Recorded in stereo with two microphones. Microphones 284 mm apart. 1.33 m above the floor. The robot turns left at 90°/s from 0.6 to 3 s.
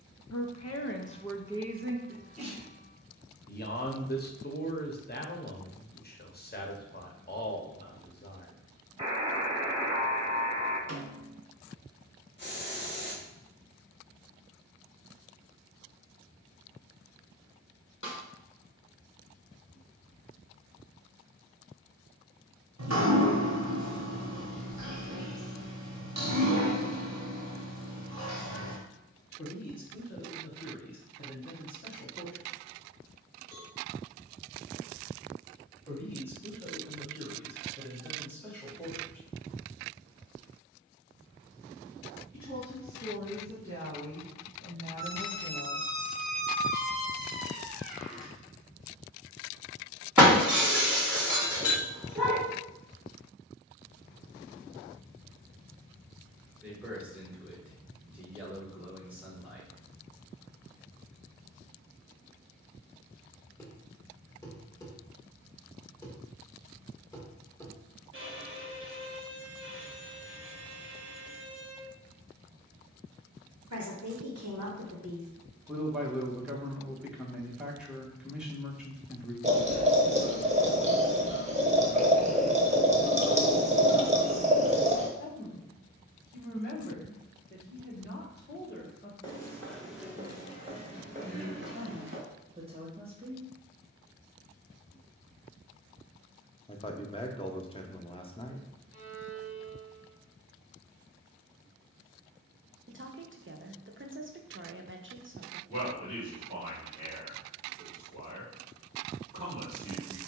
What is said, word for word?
Her parents were gazing Beyond this door is that alone which shall satisfy all thou desire. For these, Pluto and the Furies have invented special torture. For these, Pluto and the Furies have invented special tortures. He told him stories of Dowie and Mademoiselle. They burst into it, into yellow glowing sunlight. Presently, he came up with the beast. Little by little, the government will become manufacturer, commission merchant, and retailer. Suddenly, he remembered that he had not told her of Pluto it must be. I thought you bagged all those gentlemen last night. Talking together, the Princess Victoria mentioned something. Well, it is fine hair, said the squire. Come, let's see if we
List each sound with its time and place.
0.3 s a woman speaking: 70° left, 0.6 m; by 2.0 s 55° right, 0.6 m
2.1 s a sneeze: 50° right (ahead or behind), 1.5 m; by 2.7 s centre (ahead or behind), 1.5 m
3.5 s a man speaking: 35° left (ahead or behind), 0.7 m
9.0 s a buzzer: 20° right (ahead or behind), 1.4 m
10.9 s a snare drum: 60° right (ahead or behind), 0.6 m
12.4 s a hiss: 40° left (ahead or behind), 1.3 m
18.0 s a snare drum: 45° left (ahead or behind), 1.3 m
22.8 s dripping: 75° right (ahead or behind), 1.0 m
29.4 s a man speaking: 35° left (ahead or behind), 0.8 m
33.5 s a cowbell: 10° right (ahead or behind), 1.6 m
35.9 s a man speaking: 5° left (ahead or behind), 2 m
42.3 s a woman speaking: 45° left (ahead or behind), 1.9 m
45.0 s a squeak: centre (ahead or behind), 1.2 m
50.2 s breaking glass: 5° right (ahead or behind), 1.9 m
56.6 s a man speaking: 5° right (ahead or behind), 1.3 m
63.6 s a thud: 10° left (ahead or behind), 1.0 m
68.1 s a violin: 40° right (ahead or behind), 1.2 m
73.7 s a woman speaking: 80° right, 0.9 m
75.7 s a man speaking: 5° right (ahead or behind), 1.1 m
79.4 s boiling: 25° right (ahead or behind), 0.7 m
85.2 s a woman speaking: 35° left (ahead or behind), 1.3 m
89.2 s footsteps: 15° left (ahead or behind), 1.3 m; by 92.2 s 45° right (ahead or behind), 1.8 m
91.2 s a woman speaking: 20° right (ahead or behind), 1.2 m
96.7 s a man speaking: 20° left (ahead or behind), 0.6 m
98.9 s a violin: 20° left (ahead or behind), 1.4 m
102.9 s a woman speaking: 45° right (ahead or behind), 0.6 m
105.7 s a man speaking: 25° left (ahead or behind), 2 m